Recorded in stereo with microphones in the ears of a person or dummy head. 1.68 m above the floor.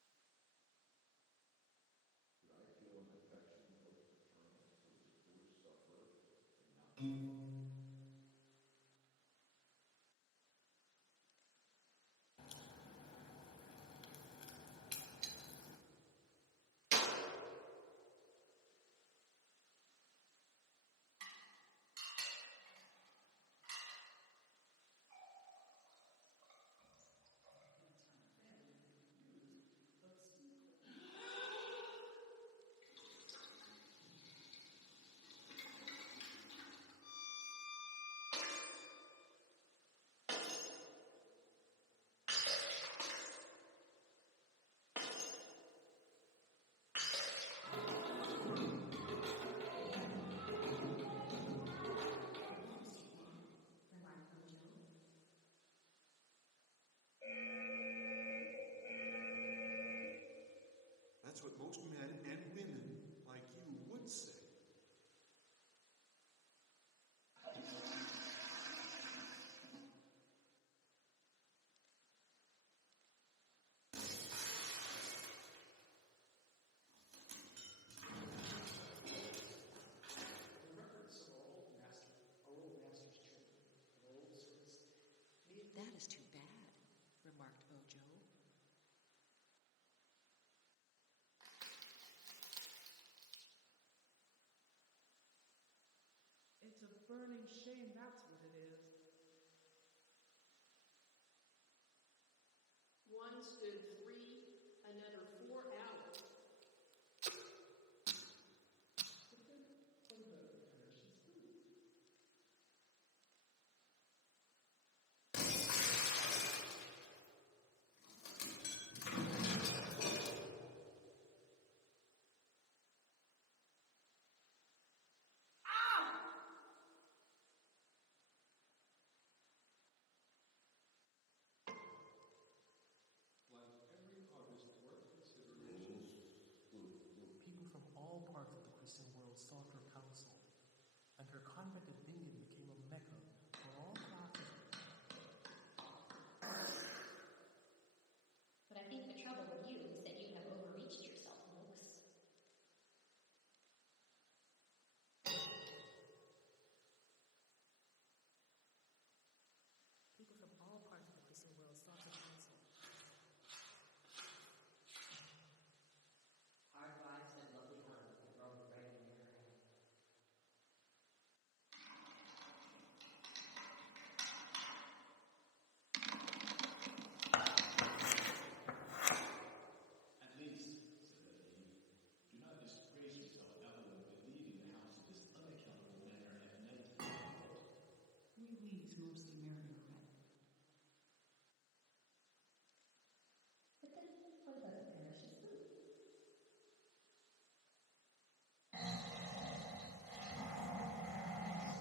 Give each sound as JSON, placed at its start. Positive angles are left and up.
{"t": 2.4, "sound": "a man speaking", "side_deg": -50, "distance_m": 1.3}
{"t": 7.0, "sound": "a piano", "side_deg": -80, "distance_m": 2.5}
{"t": 12.4, "sound": "a crack", "side_deg": 35, "distance_m": 0.6}
{"t": 14.9, "sound": "a gunshot", "side_deg": -45, "distance_m": 1.1}
{"t": 21.2, "sound": "dishes clattering", "side_deg": -50, "distance_m": 1.4}
{"t": 25.1, "sound": "a running tap", "side_deg": -50, "distance_m": 1.7}
{"t": 27.8, "sound": "a man speaking", "side_deg": -75, "distance_m": 2.0}
{"t": 30.8, "sound": "a gasp", "side_deg": 30, "distance_m": 2.5}
{"t": 32.8, "sound": "boiling", "side_deg": 35, "distance_m": 1.5}
{"t": 37.0, "sound": "a violin", "side_deg": 75, "distance_m": 0.9}
{"t": 38.3, "sound": "breaking glass", "side_deg": -35, "distance_m": 2.5}
{"t": 43.0, "sound": "breaking glass", "side_deg": -10, "distance_m": 2.5}
{"t": 47.6, "sound": "singing", "side_deg": -35, "distance_m": 2.5}
{"t": 52.6, "sound": "a woman speaking", "side_deg": 70, "distance_m": 1.6}
{"t": 57.2, "sound": "an alarm", "side_deg": 15, "distance_m": 0.7}
{"t": 61.2, "sound": "a man speaking", "side_deg": -55, "distance_m": 0.7}
{"t": 67.4, "sound": "a toilet flushing", "side_deg": -20, "distance_m": 0.7}
{"t": 73.9, "sound": "breaking glass", "side_deg": -55, "distance_m": 1.9}
{"t": 80.5, "sound": "a man speaking", "side_deg": 5, "distance_m": 2.5}
{"t": 85.7, "sound": "a woman speaking", "side_deg": 55, "distance_m": 0.5}
{"t": 91.4, "sound": "crumpling", "side_deg": -20, "distance_m": 1.1}
{"t": 96.6, "sound": "a woman speaking", "side_deg": -60, "distance_m": 0.6}
{"t": 103.1, "sound": "a woman speaking", "side_deg": 65, "distance_m": 0.8}
{"t": 106.1, "sound": "tape being pulled", "side_deg": -40, "distance_m": 0.5}
{"t": 109.3, "sound": "a woman speaking", "side_deg": 5, "distance_m": 3.0}
{"t": 115.3, "sound": "breaking glass", "side_deg": 55, "distance_m": 1.7}
{"t": 125.7, "sound": "a shout", "side_deg": -80, "distance_m": 0.9}
{"t": 131.7, "sound": "a piano", "side_deg": -45, "distance_m": 0.6}
{"t": 133.5, "sound": "a man speaking", "side_deg": 5, "distance_m": 1.9}
{"t": 135.6, "sound": "laughter", "side_deg": 35, "distance_m": 0.9}
{"t": 137.4, "sound": "a woman speaking", "side_deg": -20, "distance_m": 0.6}
{"t": 143.5, "sound": "a clap", "side_deg": -40, "distance_m": 1.4}
{"t": 146.4, "sound": "a gunshot", "side_deg": -20, "distance_m": 0.9}
{"t": 148.7, "sound": "a woman speaking", "side_deg": 35, "distance_m": 1.8}
{"t": 155.2, "sound": "a bell", "side_deg": -55, "distance_m": 2.0}
{"t": 160.1, "sound": "a woman speaking", "side_deg": 55, "distance_m": 0.5}
{"t": 161.9, "sound": "scissors", "side_deg": -30, "distance_m": 2.0}
{"t": 166.7, "sound": "a man speaking", "side_deg": -50, "distance_m": 3.0}
{"t": 171.7, "sound": "typing on a keyboard", "side_deg": -60, "distance_m": 2.5}
{"t": 175.9, "sound": "typing on a keyboard", "side_deg": -55, "distance_m": 0.6}
{"t": 177.3, "sound": "scissors", "side_deg": 55, "distance_m": 0.6}
{"t": 180.2, "sound": "a man speaking", "side_deg": -35, "distance_m": 1.6}
{"t": 187.0, "sound": "a thud", "side_deg": -60, "distance_m": 1.9}
{"t": 188.4, "sound": "a woman speaking", "side_deg": -40, "distance_m": 1.0}
{"t": 193.8, "sound": "a woman speaking", "side_deg": -45, "distance_m": 0.9}
{"t": 198.7, "sound": "snoring", "side_deg": -10, "distance_m": 3.0}